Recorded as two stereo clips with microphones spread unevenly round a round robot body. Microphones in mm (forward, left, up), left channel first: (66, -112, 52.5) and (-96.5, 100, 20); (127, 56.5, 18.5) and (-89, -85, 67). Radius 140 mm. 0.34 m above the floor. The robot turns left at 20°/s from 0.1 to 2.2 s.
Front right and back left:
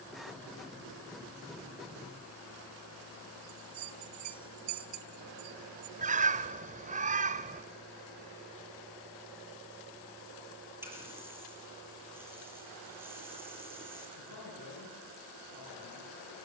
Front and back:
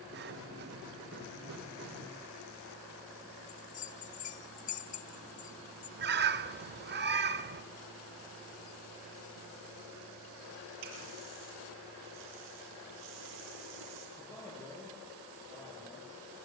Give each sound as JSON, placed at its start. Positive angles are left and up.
{"t": 3.5, "sound": "a bell", "azimuth_deg": 95, "distance_m": 0.8}
{"t": 6.0, "sound": "a bird", "azimuth_deg": 170, "distance_m": 0.9}
{"t": 10.8, "sound": "a running tap", "azimuth_deg": -150, "distance_m": 6.5}
{"t": 14.2, "sound": "a man speaking", "azimuth_deg": -45, "distance_m": 6.5}